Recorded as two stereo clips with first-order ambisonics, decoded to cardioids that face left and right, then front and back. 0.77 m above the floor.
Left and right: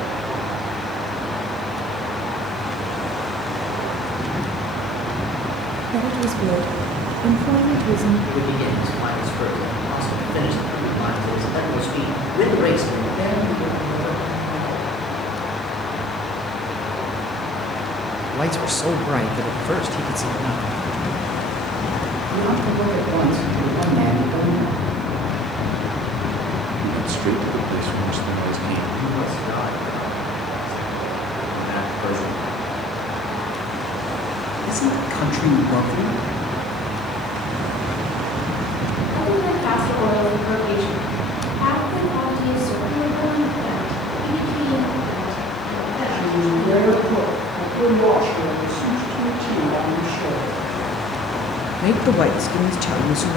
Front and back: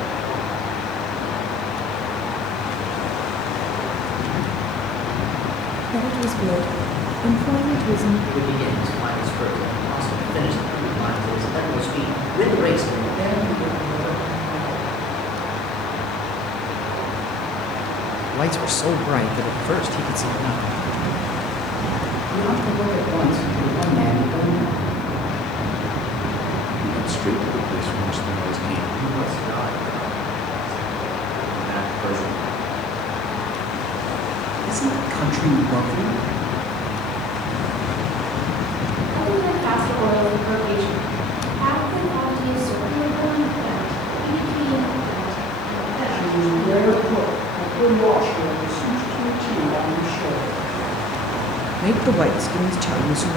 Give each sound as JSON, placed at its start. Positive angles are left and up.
{"t": 5.9, "sound": "a woman speaking", "azimuth_deg": -80, "distance_m": 0.6}
{"t": 8.3, "sound": "a man speaking", "azimuth_deg": 55, "distance_m": 2.0}
{"t": 13.2, "sound": "a woman speaking", "azimuth_deg": 115, "distance_m": 3.0}
{"t": 18.3, "sound": "a man speaking", "azimuth_deg": 0, "distance_m": 0.5}
{"t": 22.3, "sound": "a man speaking", "azimuth_deg": -70, "distance_m": 1.9}
{"t": 26.8, "sound": "a man speaking", "azimuth_deg": -85, "distance_m": 0.9}
{"t": 28.9, "sound": "a man speaking", "azimuth_deg": 115, "distance_m": 1.8}
{"t": 34.7, "sound": "a man speaking", "azimuth_deg": 110, "distance_m": 1.1}
{"t": 39.1, "sound": "a woman speaking", "azimuth_deg": 130, "distance_m": 3.0}
{"t": 42.9, "sound": "a woman speaking", "azimuth_deg": 110, "distance_m": 4.0}
{"t": 46.1, "sound": "a woman speaking", "azimuth_deg": -60, "distance_m": 3.5}
{"t": 51.8, "sound": "a woman speaking", "azimuth_deg": 85, "distance_m": 0.6}